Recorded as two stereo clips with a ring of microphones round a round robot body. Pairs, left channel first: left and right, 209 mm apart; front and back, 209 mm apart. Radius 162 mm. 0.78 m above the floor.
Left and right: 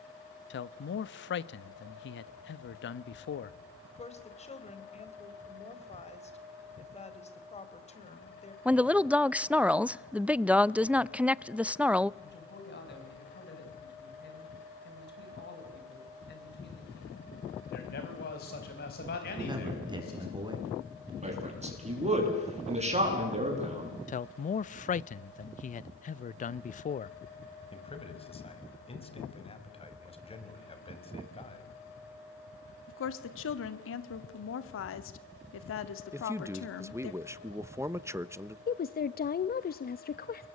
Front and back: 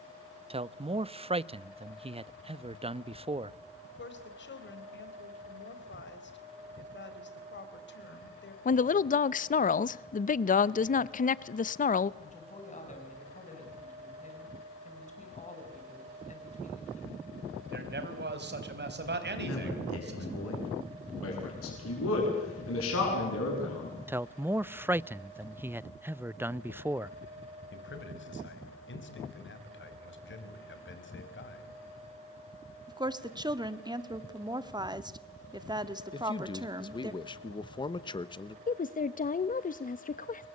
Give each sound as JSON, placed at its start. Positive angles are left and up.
{"t": 0.5, "sound": "a man speaking", "azimuth_deg": 115, "distance_m": 0.8}
{"t": 3.9, "sound": "a woman speaking", "azimuth_deg": 30, "distance_m": 4.0}
{"t": 8.7, "sound": "a woman speaking", "azimuth_deg": -10, "distance_m": 0.6}
{"t": 12.2, "sound": "a woman speaking", "azimuth_deg": 55, "distance_m": 7.5}
{"t": 17.7, "sound": "a man speaking", "azimuth_deg": 145, "distance_m": 4.5}
{"t": 19.4, "sound": "a man speaking", "azimuth_deg": -20, "distance_m": 7.5}
{"t": 21.2, "sound": "a man speaking", "azimuth_deg": -30, "distance_m": 9.0}
{"t": 24.1, "sound": "a man speaking", "azimuth_deg": 105, "distance_m": 0.5}
{"t": 27.7, "sound": "a man speaking", "azimuth_deg": 25, "distance_m": 5.0}
{"t": 32.9, "sound": "a woman speaking", "azimuth_deg": 110, "distance_m": 1.8}
{"t": 36.1, "sound": "a man speaking", "azimuth_deg": -30, "distance_m": 1.0}
{"t": 38.7, "sound": "a woman speaking", "azimuth_deg": 50, "distance_m": 0.9}